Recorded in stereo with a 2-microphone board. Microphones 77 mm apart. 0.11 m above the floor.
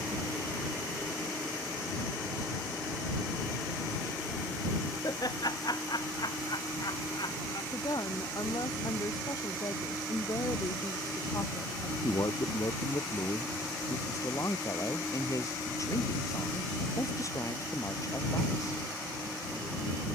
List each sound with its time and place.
5.0 s laughter: 55° left (ahead or behind); by 7.6 s 65° left (ahead or behind)
7.7 s a woman speaking: 60° left (ahead or behind)
12.0 s a man speaking: 60° left (ahead or behind)
14.1 s a man speaking: 45° left (ahead or behind)